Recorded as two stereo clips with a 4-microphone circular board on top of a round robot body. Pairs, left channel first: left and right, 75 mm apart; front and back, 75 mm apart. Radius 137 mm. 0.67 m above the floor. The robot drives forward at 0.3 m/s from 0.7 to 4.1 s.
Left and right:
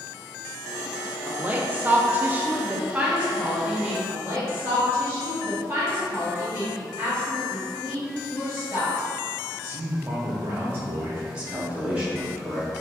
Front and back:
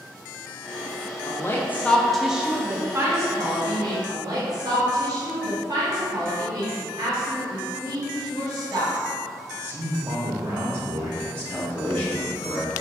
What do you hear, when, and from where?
1.2 s a woman speaking: 25° right, 0.5 m; by 4.0 s 165° right, 0.7 m
4.1 s a woman speaking: 150° right, 1.5 m
9.6 s a man speaking: 140° right, 0.7 m
11.3 s a man speaking: 40° right, 0.8 m